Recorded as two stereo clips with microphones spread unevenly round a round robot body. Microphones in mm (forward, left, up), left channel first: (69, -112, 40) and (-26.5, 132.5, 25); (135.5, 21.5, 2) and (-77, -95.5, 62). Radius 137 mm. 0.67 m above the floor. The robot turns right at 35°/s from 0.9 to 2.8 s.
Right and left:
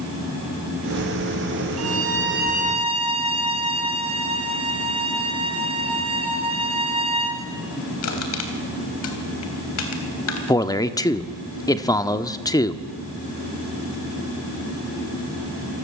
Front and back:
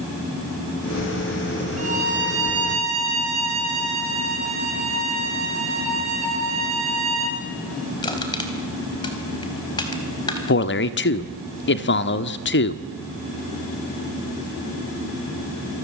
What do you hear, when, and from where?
1.8 s a violin: 145° left, 2.5 m; by 7.4 s straight behind, 2.5 m
8.0 s crushing: 40° right, 3.5 m
10.5 s a man speaking: 10° left, 1.3 m